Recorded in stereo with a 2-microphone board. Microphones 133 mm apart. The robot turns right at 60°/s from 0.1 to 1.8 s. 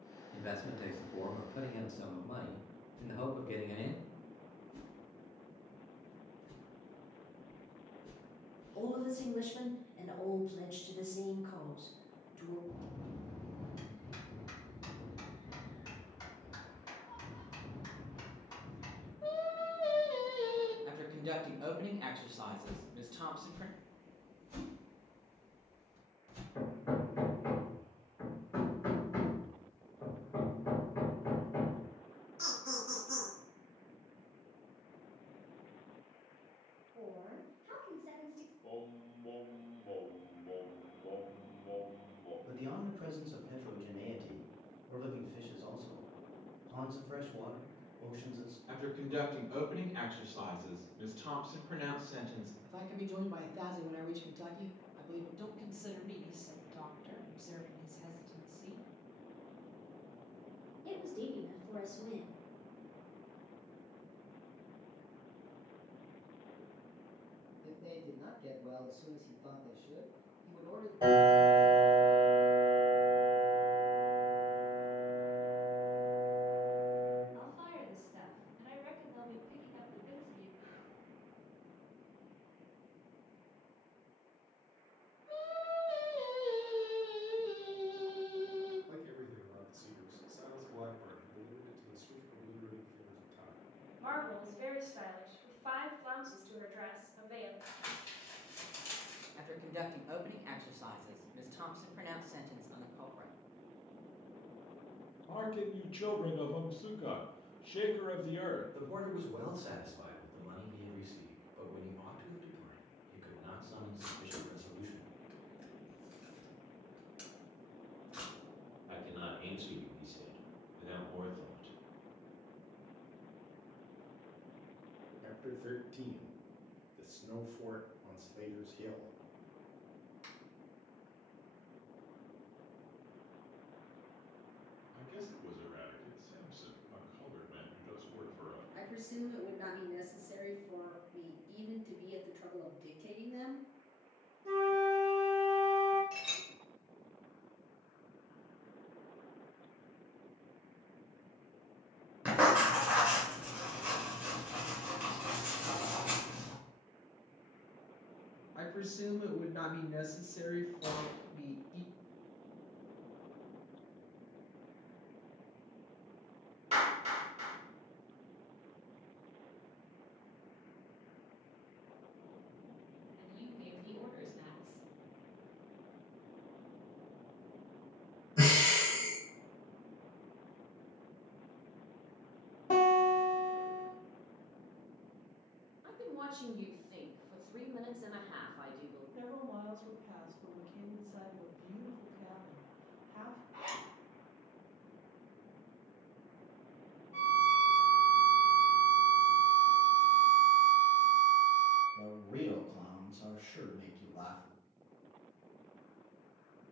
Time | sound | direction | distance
0.3 | a man speaking | 10° left | 0.6 m
3.0 | a whoosh | 40° right (ahead or behind) | 1.5 m
8.8 | a woman speaking | 70° left (ahead or behind) | 0.7 m
12.7 | a bell | 30° left (ahead or behind) | 1.3 m
19.2 | singing | 30° left (ahead or behind) | 0.7 m
20.9 | a woman speaking | 35° right (ahead or behind) | 0.7 m
22.6 | a whoosh | 70° right (ahead or behind) | 1.5 m
26.6 | hammering | 25° left (ahead or behind) | 1.1 m
32.4 | laughter | 55° right (ahead or behind) | 1.8 m
37.0 | a woman speaking | 75° right (ahead or behind) | 1.5 m
38.6 | singing | 55° left (ahead or behind) | 0.6 m
42.5 | a man speaking | 40° right (ahead or behind) | 1.4 m
48.7 | a woman speaking | 50° right (ahead or behind) | 1.2 m
52.6 | a man speaking | 25° right (ahead or behind) | 0.6 m
55.4 | a woman speaking | 5° left (ahead or behind) | 1.0 m
60.8 | a woman speaking | 20° left (ahead or behind) | 1.0 m
67.6 | a man speaking | 55° right (ahead or behind) | 1.8 m
71.0 | a piano | 35° right (ahead or behind) | 1.6 m
77.3 | a woman speaking | 60° right (ahead or behind) | 1.8 m
80.6 | whispering | 65° right (ahead or behind) | 1.8 m
85.3 | singing | 35° left (ahead or behind) | 1.7 m
88.9 | a man speaking | 65° right (ahead or behind) | 1.4 m
94.0 | a woman speaking | 70° right (ahead or behind) | 1.6 m
97.6 | crumpling | 25° left (ahead or behind) | 1.4 m
99.4 | a woman speaking | 20° right (ahead or behind) | 0.6 m
105.3 | a man speaking | 40° left (ahead or behind) | 0.6 m
108.7 | a man speaking | 55° right (ahead or behind) | 1.4 m
114.0 | a camera shutter | 15° right (ahead or behind) | 1.1 m
118.9 | a man speaking | 55° right (ahead or behind) | 1.6 m
125.2 | a man speaking | 55° right (ahead or behind) | 0.6 m
130.2 | a finger snap | 60° right (ahead or behind) | 1.5 m
134.9 | a man speaking | 50° right (ahead or behind) | 1.4 m
138.7 | a woman speaking | 65° right (ahead or behind) | 1.7 m
144.4 | a flute | 50° right (ahead or behind) | 0.7 m
146.1 | a clink | 10° right (ahead or behind) | 0.9 m
152.2 | writing | 10° right (ahead or behind) | 1.1 m
158.6 | a woman speaking | 70° left (ahead or behind) | 0.9 m
160.8 | a gunshot | 45° left (ahead or behind) | 0.5 m
166.7 | a clap | 55° right (ahead or behind) | 1.5 m
173.2 | a woman speaking | 50° right (ahead or behind) | 1.4 m
178.4 | breathing | 30° left (ahead or behind) | 1.4 m
182.7 | a guitar | 75° left (ahead or behind) | 0.8 m
185.8 | a woman speaking | 35° right (ahead or behind) | 0.7 m
189.2 | a woman speaking | 70° right (ahead or behind) | 0.7 m
193.5 | a zipper | 65° right (ahead or behind) | 1.7 m
197.1 | a violin | 55° left (ahead or behind) | 1.0 m
201.9 | a man speaking | 55° left (ahead or behind) | 1.3 m